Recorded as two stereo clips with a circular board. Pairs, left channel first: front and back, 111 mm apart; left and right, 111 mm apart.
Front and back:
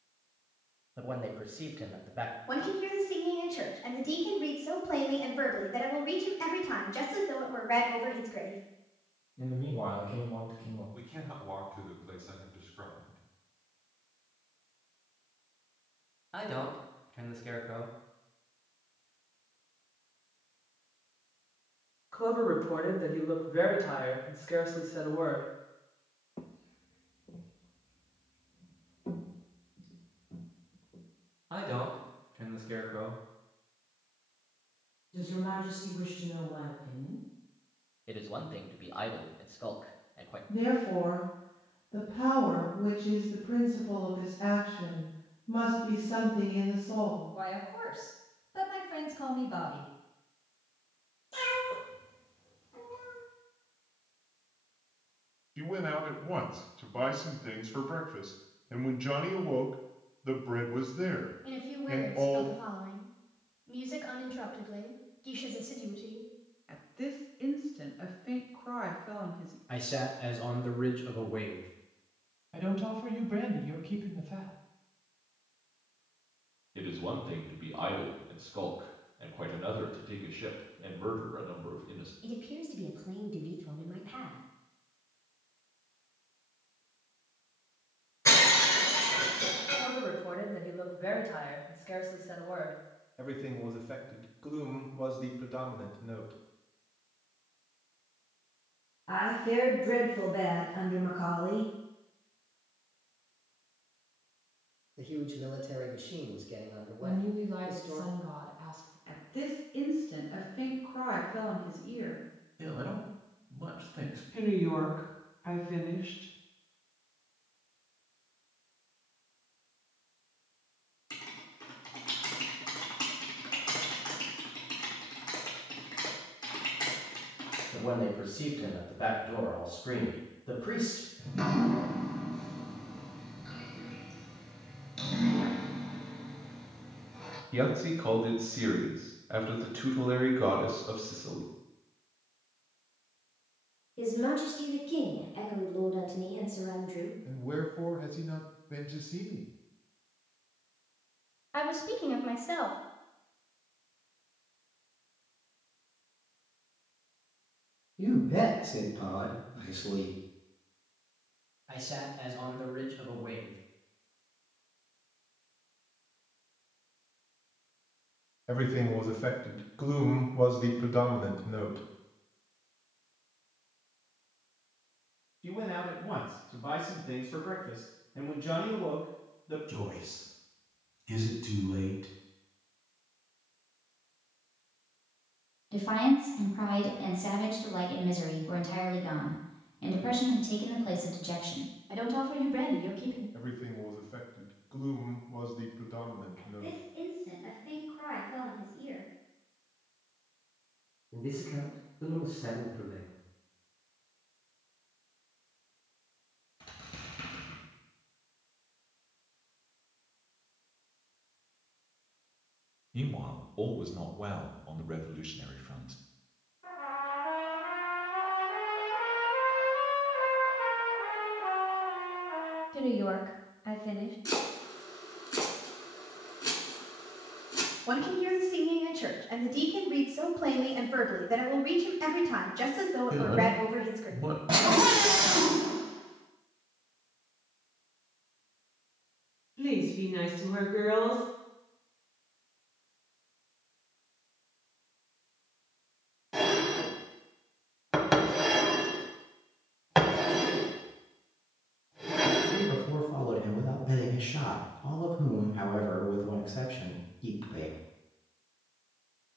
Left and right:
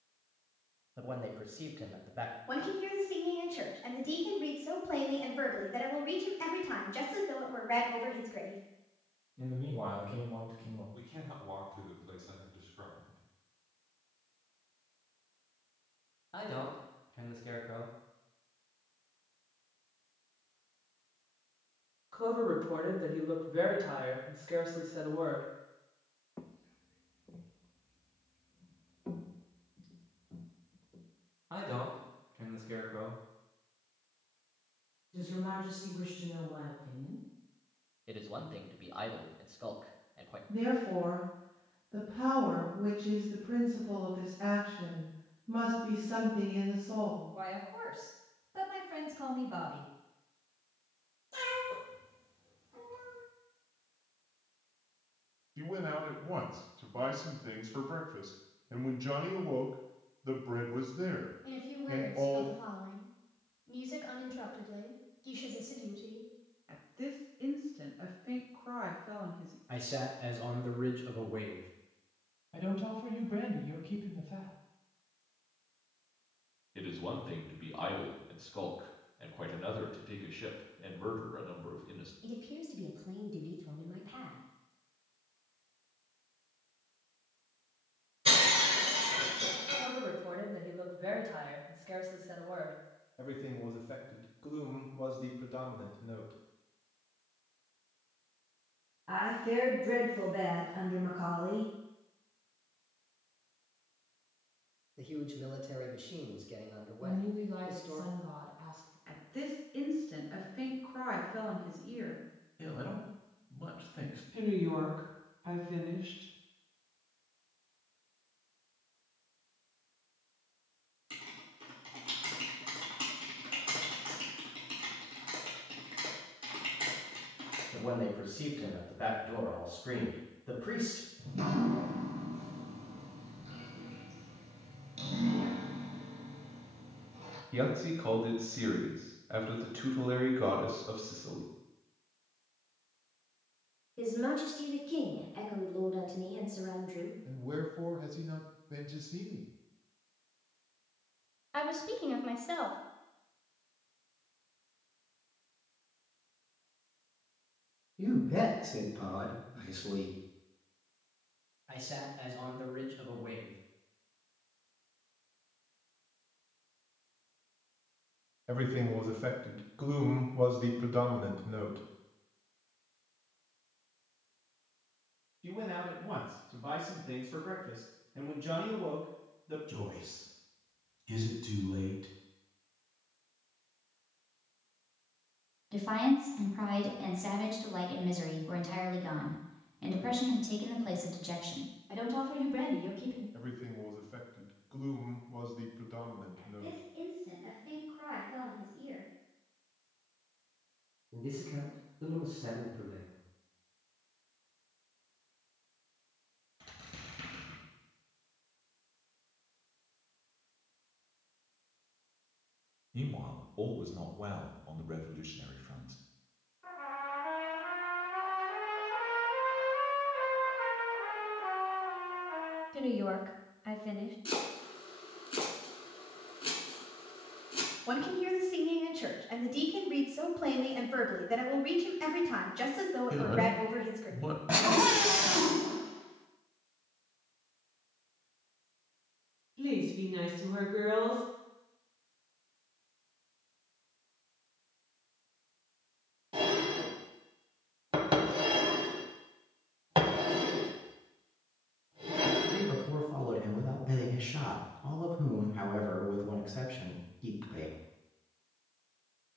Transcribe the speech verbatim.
Like, when they perceived him at the beck One can hear the singing in church, and the deacon reads so plainly and verbally that it will reach him every time, just as though it were read over his grave. In the meanwhile, King walked, King walked. We cannot walk through the place I have described. "I don't," returned the Scarecrow. Clover reported that he looked very tired and scarcely said a word. "I don't," returned the Scarecrow. Does your Majesty wish to know my opinion? It is one thing to be idle and skulk, and quite Therefore, the power which is the principle of this action must be something in the soul. Why, of course. But my friends call me Bobby. He went out at once to buy some things for breakfast, and when Johnny awoke, the bread was there. In a few words all... of the following: music uninterruptedly, Guiche's assiduity. At this instant a faint cry fell on his ear. I sat as on the ridge of a wave. I don't offer you brandy, you're keeping the fat. It is one thing to be idle and skulk, and quite another to take a ship and murder a number of innocents. It appears to be a plain duty thrown in my path. Clover reported that he looked very tired and scarcely said a word. Everything was affected. Gloom was the predominant note. I fared dreadful bad under Macaulay. The huge military machine was getting underway. The newly lighted the sun god asked for... At this instant a faint cry fell on his ear. Ill, I don't much think... To New York. I finished. But when they perceived him at the back door, all screamed, "The priest!" Piazzi called it Ceres, after the tutelary goddess of Sicily. "His Majesty the King," echoed Lord Antony and Sir Andrew. "And wherefore has he not been to see me?" "I was speaking of myself." "You bet," said Pod, icily. I sat as on the ridge of a wave. Everything was affected. Gloom was the predominant note. He went out at once to buy some things for breakfast, and when Johnny awoke, the... Joyce, is it too late? Defiance and pride and savage delight in misery were entirely gone, and depression had taken the place of dejection. I don't offer you brandy, you're keeping... Everything was affected. Gloom was the predominant note. At this instant a faint cry fell on his ear. In this account, the number seven prevailed. Meanwhile, all was not well on the revolutionary front. To New York, I finished. One can hear the singing in church, and the deacon reads so plainly and verbally that it will reach him every time, just as though it Ill, were read over his grave. What? Please be nice to her, girls. Three or four followed him without bidding a shot, all of whom, however, with one exception, keep bail.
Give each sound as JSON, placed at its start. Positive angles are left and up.
{"t": 1.0, "sound": "a man speaking", "azimuth_deg": -130, "distance_m": 1.0}
{"t": 2.5, "sound": "a woman speaking", "azimuth_deg": 35, "distance_m": 1.9}
{"t": 9.4, "sound": "a man speaking", "azimuth_deg": -10, "distance_m": 2.0}
{"t": 10.9, "sound": "a man speaking", "azimuth_deg": -115, "distance_m": 2.0}
{"t": 16.3, "sound": "a man speaking", "azimuth_deg": 85, "distance_m": 1.3}
{"t": 22.1, "sound": "a woman speaking", "azimuth_deg": -55, "distance_m": 2.5}
{"t": 26.4, "sound": "footsteps", "azimuth_deg": 25, "distance_m": 0.7}
{"t": 31.5, "sound": "a man speaking", "azimuth_deg": -150, "distance_m": 2.0}
{"t": 35.1, "sound": "a woman speaking", "azimuth_deg": 0, "distance_m": 2.5}
{"t": 38.1, "sound": "a man speaking", "azimuth_deg": -30, "distance_m": 0.9}
{"t": 40.5, "sound": "a woman speaking", "azimuth_deg": -10, "distance_m": 3.5}
{"t": 47.3, "sound": "a woman speaking", "azimuth_deg": -30, "distance_m": 3.0}
{"t": 51.3, "sound": "a cat meowing", "azimuth_deg": -35, "distance_m": 2.5}
{"t": 55.6, "sound": "a man speaking", "azimuth_deg": -105, "distance_m": 1.1}
{"t": 61.4, "sound": "a woman speaking", "azimuth_deg": 70, "distance_m": 1.8}
{"t": 66.7, "sound": "a woman speaking", "azimuth_deg": -95, "distance_m": 1.5}
{"t": 69.7, "sound": "a man speaking", "azimuth_deg": -65, "distance_m": 1.4}
{"t": 72.5, "sound": "a woman speaking", "azimuth_deg": 95, "distance_m": 1.4}
{"t": 76.8, "sound": "a man speaking", "azimuth_deg": 170, "distance_m": 1.9}
{"t": 82.2, "sound": "a woman speaking", "azimuth_deg": -115, "distance_m": 1.6}
{"t": 88.2, "sound": "breaking glass", "azimuth_deg": -60, "distance_m": 2.0}
{"t": 89.7, "sound": "a woman speaking", "azimuth_deg": -55, "distance_m": 2.0}
{"t": 93.2, "sound": "a man speaking", "azimuth_deg": 90, "distance_m": 1.1}
{"t": 99.1, "sound": "a woman speaking", "azimuth_deg": -20, "distance_m": 2.0}
{"t": 105.0, "sound": "a man speaking", "azimuth_deg": -170, "distance_m": 2.5}
{"t": 107.0, "sound": "a woman speaking", "azimuth_deg": -135, "distance_m": 2.5}
{"t": 109.1, "sound": "a woman speaking", "azimuth_deg": 0, "distance_m": 3.5}
{"t": 112.6, "sound": "a man speaking", "azimuth_deg": 150, "distance_m": 1.9}
{"t": 114.3, "sound": "a woman speaking", "azimuth_deg": -65, "distance_m": 2.0}
{"t": 121.1, "sound": "writing", "azimuth_deg": -50, "distance_m": 2.0}
{"t": 127.7, "sound": "a man speaking", "azimuth_deg": 20, "distance_m": 2.5}
{"t": 131.2, "sound": "dripping", "azimuth_deg": -85, "distance_m": 0.9}
{"t": 137.5, "sound": "a man speaking", "azimuth_deg": -135, "distance_m": 1.3}
{"t": 144.0, "sound": "a woman speaking", "azimuth_deg": 5, "distance_m": 3.0}
{"t": 147.2, "sound": "a man speaking", "azimuth_deg": -65, "distance_m": 1.3}
{"t": 151.5, "sound": "a woman speaking", "azimuth_deg": 15, "distance_m": 1.0}
{"t": 158.0, "sound": "a man speaking", "azimuth_deg": 5, "distance_m": 3.0}
{"t": 161.7, "sound": "a man speaking", "azimuth_deg": -145, "distance_m": 1.9}
{"t": 168.5, "sound": "a man speaking", "azimuth_deg": -35, "distance_m": 1.2}
{"t": 175.4, "sound": "a man speaking", "azimuth_deg": -30, "distance_m": 2.0}
{"t": 179.7, "sound": "a man speaking", "azimuth_deg": -120, "distance_m": 2.5}
{"t": 185.7, "sound": "a woman speaking", "azimuth_deg": -5, "distance_m": 2.0}
{"t": 191.9, "sound": "a woman speaking", "azimuth_deg": -150, "distance_m": 2.5}
{"t": 193.3, "sound": "a man speaking", "azimuth_deg": 0, "distance_m": 1.5}
{"t": 196.4, "sound": "a woman speaking", "azimuth_deg": -60, "distance_m": 2.5}
{"t": 201.1, "sound": "a man speaking", "azimuth_deg": -60, "distance_m": 2.0}
{"t": 206.6, "sound": "a squeak", "azimuth_deg": -45, "distance_m": 1.9}
{"t": 212.9, "sound": "a man speaking", "azimuth_deg": -110, "distance_m": 0.9}
{"t": 216.6, "sound": "a trumpet", "azimuth_deg": 5, "distance_m": 3.0}
{"t": 222.7, "sound": "a woman speaking", "azimuth_deg": 5, "distance_m": 1.1}
{"t": 224.2, "sound": "chopping", "azimuth_deg": 50, "distance_m": 1.0}
{"t": 227.9, "sound": "a woman speaking", "azimuth_deg": -170, "distance_m": 1.2}
{"t": 233.1, "sound": "a man speaking", "azimuth_deg": 180, "distance_m": 1.0}
{"t": 234.5, "sound": "a scream", "azimuth_deg": -160, "distance_m": 1.3}
{"t": 239.6, "sound": "a woman speaking", "azimuth_deg": -60, "distance_m": 2.5}
{"t": 246.3, "sound": "dishes clattering", "azimuth_deg": -90, "distance_m": 1.1}
{"t": 252.5, "sound": "a man speaking", "azimuth_deg": 10, "distance_m": 2.5}